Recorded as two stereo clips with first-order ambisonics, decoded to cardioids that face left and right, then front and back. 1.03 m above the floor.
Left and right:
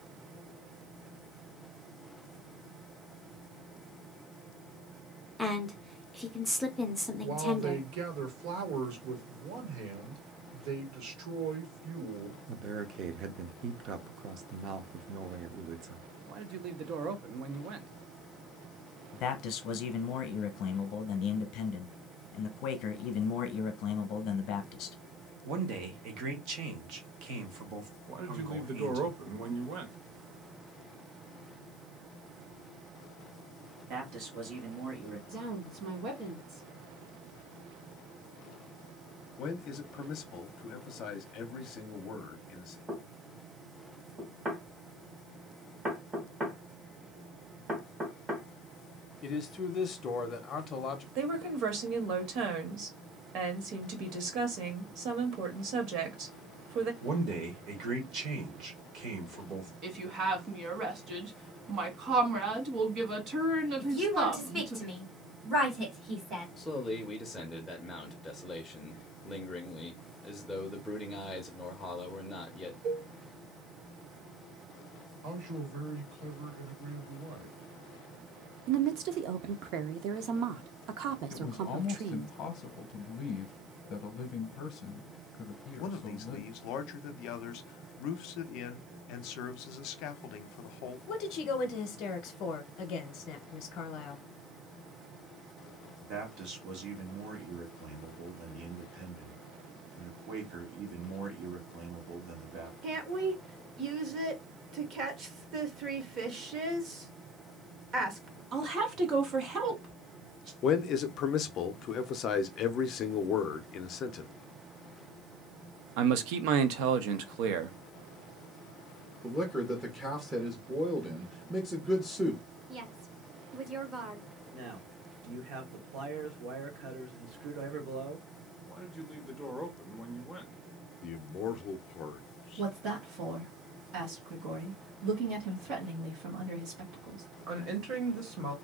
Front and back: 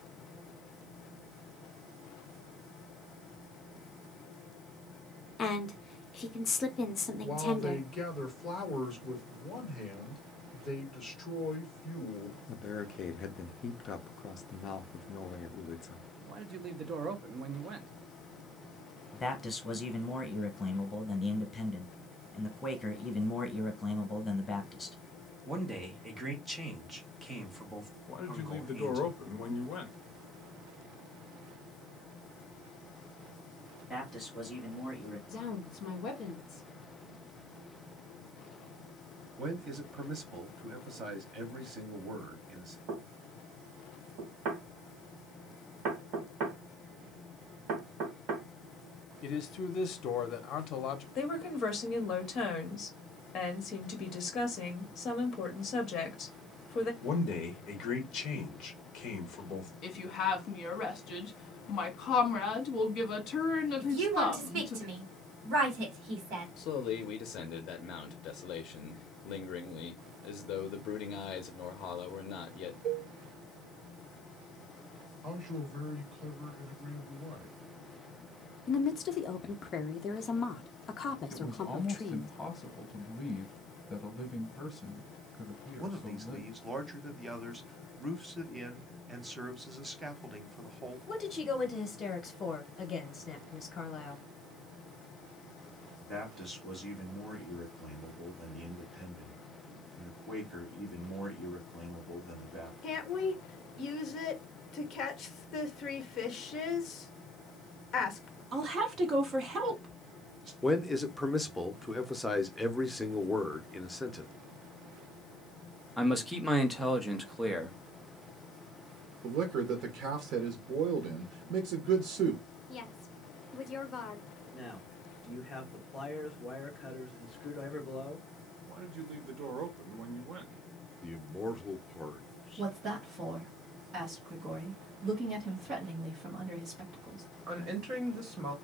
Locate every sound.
5.4 s a woman speaking: straight ahead, 0.6 m
7.2 s a man speaking: 75° right, 1.5 m
12.5 s a man speaking: 50° right, 0.6 m
16.3 s a man speaking: 125° right, 0.6 m
19.1 s a man speaking: 75° left, 0.9 m
25.4 s a man speaking: 100° right, 1.0 m
28.1 s a man speaking: 55° right, 1.0 m
33.8 s a man speaking: 95° right, 1.4 m
35.3 s a woman speaking: 50° right, 1.6 m
39.4 s a man speaking: 130° left, 0.6 m
42.9 s knocking: 165° right, 1.0 m
49.2 s a man speaking: 35° left, 0.6 m
51.1 s a woman speaking: 60° right, 1.3 m
57.0 s a man speaking: 55° right, 0.9 m
59.8 s a woman speaking: 45° right, 1.4 m
63.8 s a woman speaking: 150° right, 1.3 m
66.6 s a man speaking: 10° left, 0.6 m
72.8 s a cowbell: 85° right, 1.8 m
75.2 s a man speaking: 105° right, 1.9 m
78.7 s a woman speaking: 60° right, 0.6 m
81.3 s a man speaking: 70° left, 0.9 m
85.8 s a man speaking: 100° left, 0.6 m
91.1 s a woman speaking: 55° left, 0.7 m
96.0 s a man speaking: 90° right, 1.5 m
102.8 s a woman speaking: 50° right, 0.8 m
108.5 s a woman speaking: 125° right, 1.0 m
110.6 s a man speaking: 85° left, 0.5 m
116.0 s a man speaking: 90° right, 0.6 m
119.2 s a man speaking: 170° right, 0.8 m
122.7 s a woman speaking: 50° right, 0.8 m
124.5 s a man speaking: 70° right, 1.0 m
128.7 s a man speaking: 170° right, 0.9 m
131.0 s a man speaking: 80° left, 0.5 m
132.6 s a woman speaking: 120° right, 1.6 m
137.5 s a woman speaking: 125° right, 1.5 m